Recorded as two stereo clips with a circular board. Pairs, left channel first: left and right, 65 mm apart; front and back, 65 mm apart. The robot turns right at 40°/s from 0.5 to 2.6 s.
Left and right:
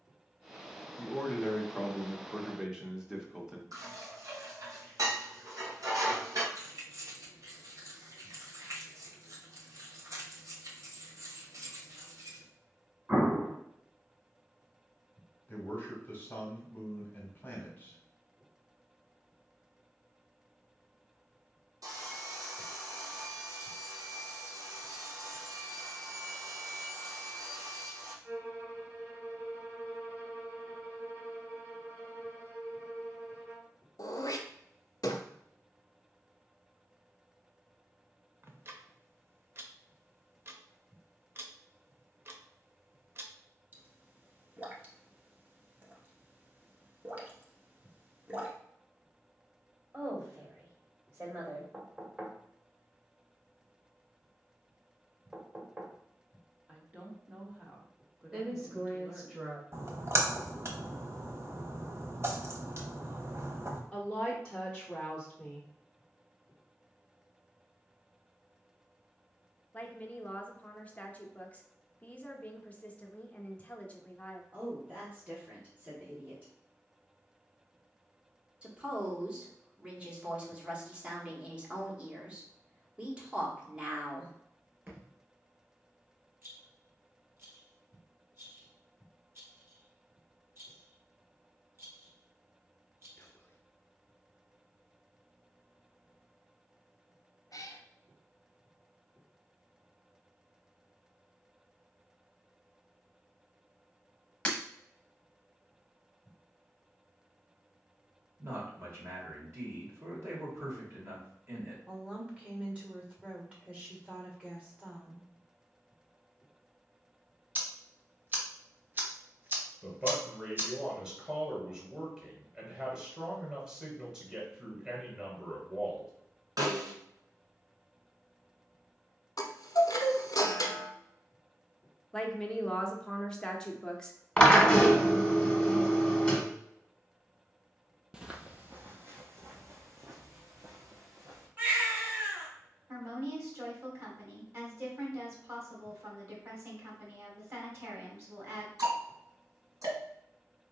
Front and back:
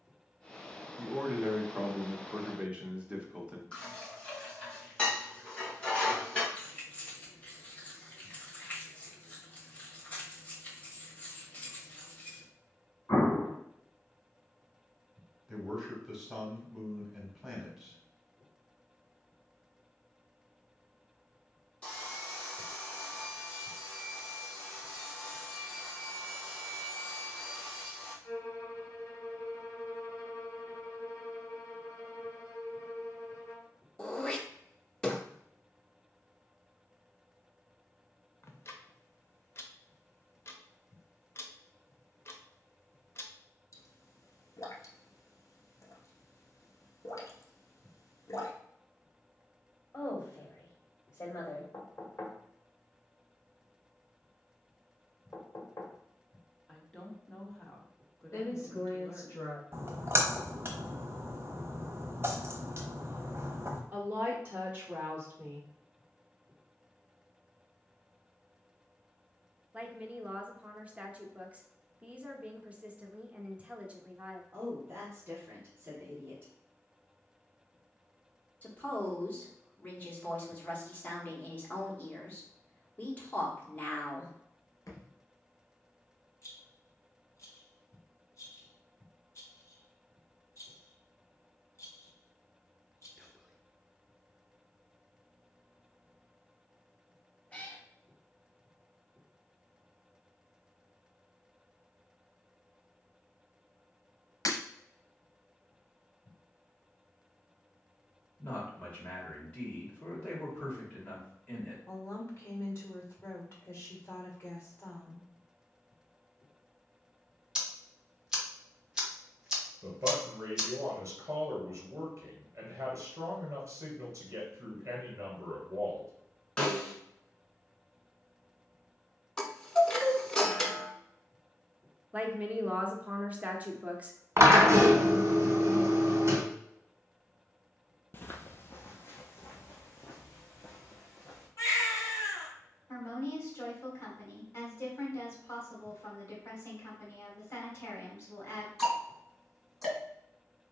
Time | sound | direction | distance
1.0 | a man speaking | 140° left | 0.9 m
3.7 | dishes clattering | 70° right | 1.7 m
6.5 | keys jangling | 65° right | 1.1 m
13.1 | an explosion | 30° right | 2 m
15.5 | a man speaking | 100° left | 1.5 m
21.8 | sawing | 70° right | 2.5 m
28.2 | a violin | 35° right | 1.6 m
34.0 | throat clearing | 75° left | 0.7 m
38.4 | ticking | 45° right | 0.7 m
43.7 | a pop | 30° right | 1.0 m
49.9 | a woman speaking | 40° right | 2.5 m
51.7 | knocking | 25° right | 1.2 m
56.7 | a woman speaking | 70° right | 1.2 m
58.3 | a woman speaking | 30° right | 1.8 m
59.7 | a splash | 135° right | 0.9 m
63.9 | a woman speaking | 160° left | 1.1 m
69.7 | a woman speaking | 135° left | 0.8 m
74.5 | a woman speaking | 145° right | 1.5 m
78.6 | a woman speaking | 35° right | 1.4 m
84.9 | a thud | 35° right | 1.6 m
86.4 | a rattle | 40° right | 1.7 m
93.2 | whispering | 95° left | 0.8 m
97.5 | a cat meowing | 65° left | 0.9 m
104.5 | breaking glass | 20° left | 0.9 m
108.4 | a man speaking | 60° right | 2 m
111.9 | a woman speaking | 30° right | 1.6 m
117.5 | ticking | 115° right | 1.1 m
119.8 | a man speaking | 170° right | 2 m
126.6 | a snare drum | 75° right | 1.4 m
129.4 | a chime | 80° left | 0.8 m
132.1 | a woman speaking | 155° left | 0.8 m
134.4 | a drill | 165° left | 1.2 m
138.1 | footsteps | 20° right | 0.5 m
141.6 | a baby crying | 30° right | 2 m
142.9 | a woman speaking | 45° right | 2.0 m
148.8 | ticking | 90° right | 2.5 m